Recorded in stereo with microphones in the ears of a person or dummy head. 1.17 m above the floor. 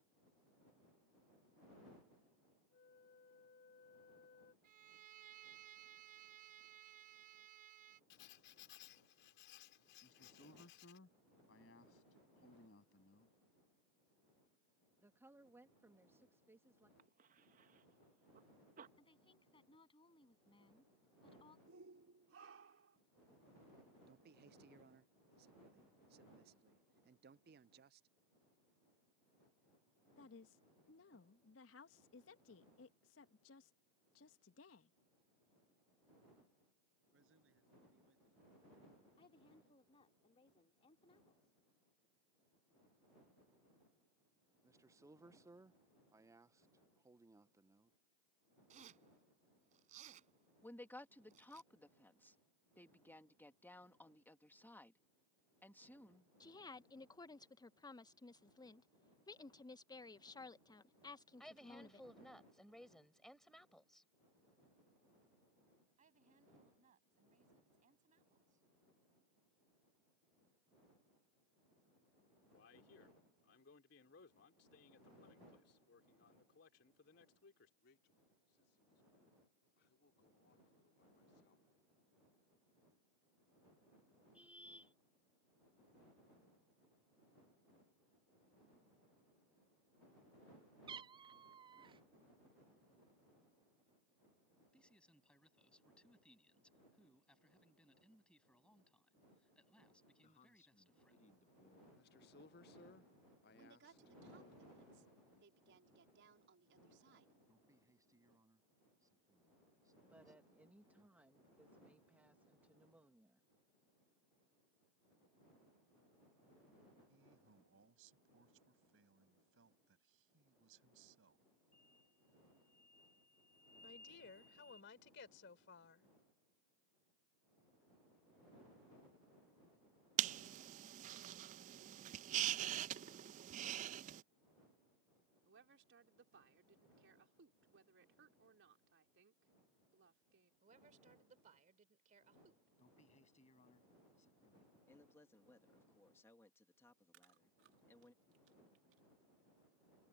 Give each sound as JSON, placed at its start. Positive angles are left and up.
{"t": 2.7, "sound": "a flute", "side_deg": 60}
{"t": 4.6, "sound": "a violin", "side_deg": -50}
{"t": 8.1, "sound": "writing", "side_deg": 70}
{"t": 10.0, "sound": "a man speaking", "side_deg": 85}
{"t": 15.0, "sound": "a woman speaking", "side_deg": -10}
{"t": 17.0, "sound": "a cough", "side_deg": -45}
{"t": 19.0, "sound": "a woman speaking", "side_deg": 35}
{"t": 21.7, "sound": "a shout", "side_deg": -80}
{"t": 24.1, "sound": "a man speaking", "side_deg": -50}
{"t": 30.2, "sound": "a woman speaking", "side_deg": 75}
{"t": 37.1, "sound": "a man speaking", "side_deg": -85}
{"t": 39.2, "sound": "a woman speaking", "side_deg": 35}
{"t": 44.6, "sound": "a man speaking", "side_deg": -15}
{"t": 48.7, "sound": "a zipper", "side_deg": -45}
{"t": 50.6, "sound": "a woman speaking", "side_deg": 10}
{"t": 56.4, "sound": "a woman speaking", "side_deg": 20}
{"t": 61.4, "sound": "a woman speaking", "side_deg": 5}
{"t": 66.0, "sound": "a woman speaking", "side_deg": -45}
{"t": 72.5, "sound": "a man speaking", "side_deg": 70}
{"t": 77.8, "sound": "a man speaking", "side_deg": 65}
{"t": 84.3, "sound": "a car horn", "side_deg": -5}
{"t": 90.9, "sound": "a cat meowing", "side_deg": -25}
{"t": 94.7, "sound": "a man speaking", "side_deg": 5}
{"t": 100.2, "sound": "a man speaking", "side_deg": 45}
{"t": 102.0, "sound": "a man speaking", "side_deg": 50}
{"t": 103.6, "sound": "a woman speaking", "side_deg": -75}
{"t": 107.5, "sound": "a man speaking", "side_deg": -15}
{"t": 110.1, "sound": "a woman speaking", "side_deg": -5}
{"t": 117.1, "sound": "a man speaking", "side_deg": -85}
{"t": 121.7, "sound": "an explosion", "side_deg": 15}
{"t": 123.8, "sound": "a woman speaking", "side_deg": 75}
{"t": 130.2, "sound": "writing", "side_deg": -50}
{"t": 135.4, "sound": "a woman speaking", "side_deg": -80}
{"t": 140.6, "sound": "a woman speaking", "side_deg": -50}
{"t": 142.8, "sound": "a man speaking", "side_deg": 45}
{"t": 144.9, "sound": "a man speaking", "side_deg": 15}
{"t": 147.1, "sound": "chewing", "side_deg": -70}